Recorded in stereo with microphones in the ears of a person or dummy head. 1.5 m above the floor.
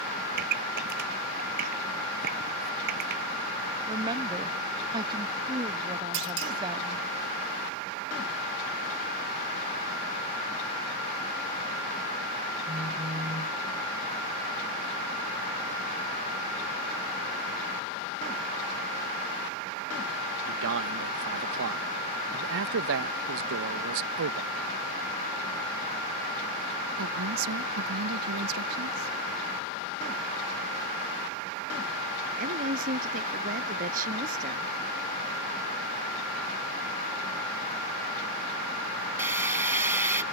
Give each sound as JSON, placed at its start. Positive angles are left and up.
{"t": 0.3, "sound": "a pop", "side_deg": -60}
{"t": 3.9, "sound": "a woman speaking", "side_deg": -30}
{"t": 6.1, "sound": "a clunk", "side_deg": -75}
{"t": 12.7, "sound": "a phone buzzing", "side_deg": -35}
{"t": 20.5, "sound": "a man speaking", "side_deg": -65}
{"t": 27.0, "sound": "a woman speaking", "side_deg": -80}
{"t": 32.4, "sound": "a woman speaking", "side_deg": -50}
{"t": 39.2, "sound": "hammering", "side_deg": -20}